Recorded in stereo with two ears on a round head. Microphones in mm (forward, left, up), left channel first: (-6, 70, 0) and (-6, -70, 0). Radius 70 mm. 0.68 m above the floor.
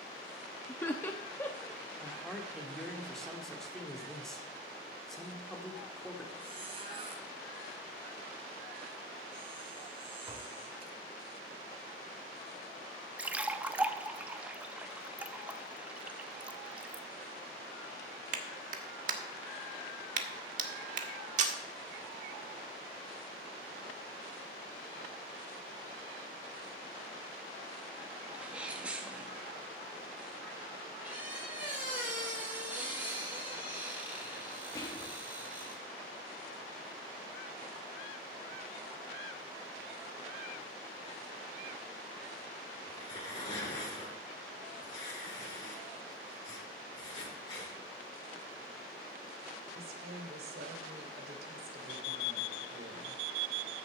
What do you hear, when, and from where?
0.7 s laughter: 15° left (ahead or behind), 0.9 m
2.0 s a man speaking: centre (ahead or behind), 2 m
6.4 s a squeak: 40° right (ahead or behind), 2.0 m
10.3 s tapping: 30° right (ahead or behind), 1.1 m
13.2 s a splash: 10° right (ahead or behind), 0.6 m
18.3 s a clap: 55° right (ahead or behind), 1.3 m
21.4 s a camera shutter: 50° right (ahead or behind), 1.5 m
28.3 s a sneeze: 10° right (ahead or behind), 0.9 m
31.1 s a squeak: 10° right (ahead or behind), 3.5 m
34.8 s whispering: 25° left (ahead or behind), 0.8 m
42.9 s tearing paper: 30° left (ahead or behind), 8 m
49.8 s a woman speaking: 70° right (ahead or behind), 2.5 m